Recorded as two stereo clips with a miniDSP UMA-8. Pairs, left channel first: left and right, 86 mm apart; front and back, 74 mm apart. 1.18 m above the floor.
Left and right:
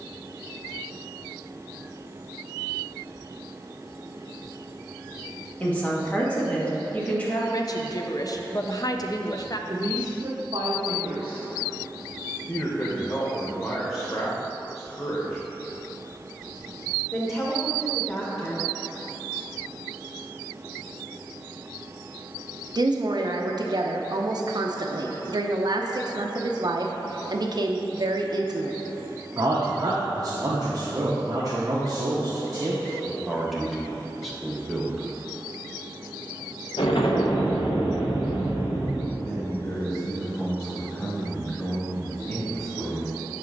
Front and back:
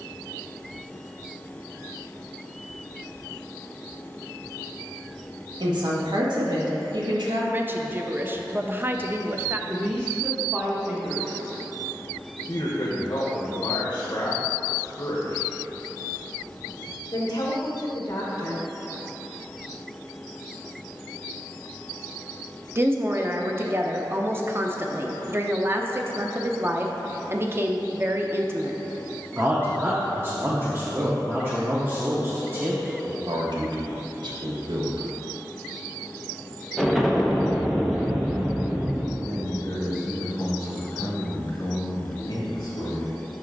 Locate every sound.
5.6 s a woman speaking: 165° left, 1.4 m
7.5 s a woman speaking: 125° left, 0.5 m
9.7 s a woman speaking: 125° right, 1.1 m
12.5 s a man speaking: 35° left, 1.0 m
17.1 s a woman speaking: 35° left, 1.1 m
22.8 s a woman speaking: 125° right, 0.7 m
29.4 s a man speaking: 125° right, 0.9 m
33.3 s a man speaking: straight behind, 1.1 m
36.8 s an explosion: 90° left, 0.8 m
39.2 s a man speaking: 40° left, 1.8 m